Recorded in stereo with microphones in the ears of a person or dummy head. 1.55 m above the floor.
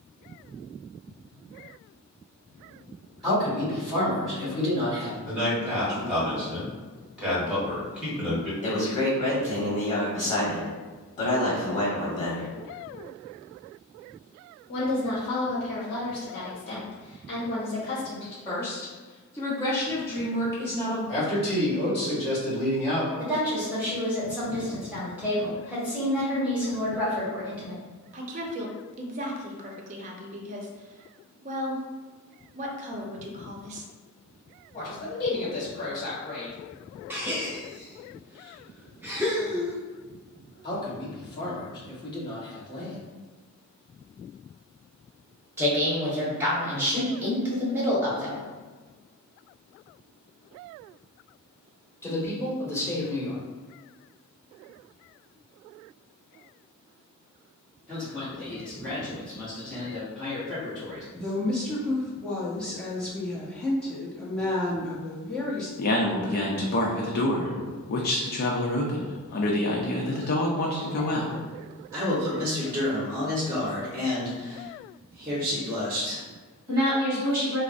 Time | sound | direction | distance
3.2 | a man speaking | centre (ahead or behind) | 1.9 m
5.2 | a man speaking | 10° right (ahead or behind) | 1.5 m
8.6 | a man speaking | 40° left (ahead or behind) | 1.1 m
14.7 | a woman speaking | 55° left (ahead or behind) | 1.0 m
18.4 | a woman speaking | 20° left (ahead or behind) | 1.3 m
21.1 | a man speaking | 30° left (ahead or behind) | 1.8 m
23.2 | a woman speaking | 10° right (ahead or behind) | 1.1 m
28.1 | a woman speaking | 40° right (ahead or behind) | 0.6 m
34.7 | a man speaking | 40° left (ahead or behind) | 1.4 m
37.1 | a gasp | 10° right (ahead or behind) | 0.5 m
40.6 | a man speaking | 25° left (ahead or behind) | 1.1 m
45.6 | a man speaking | 15° right (ahead or behind) | 1.2 m
52.0 | a man speaking | 15° left (ahead or behind) | 1.9 m
57.9 | a man speaking | 10° left (ahead or behind) | 1.2 m
61.1 | a woman speaking | 5° left (ahead or behind) | 0.9 m
65.8 | a man speaking | 50° left (ahead or behind) | 0.5 m
71.9 | a man speaking | 20° right (ahead or behind) | 0.9 m
76.7 | a woman speaking | 15° right (ahead or behind) | 0.9 m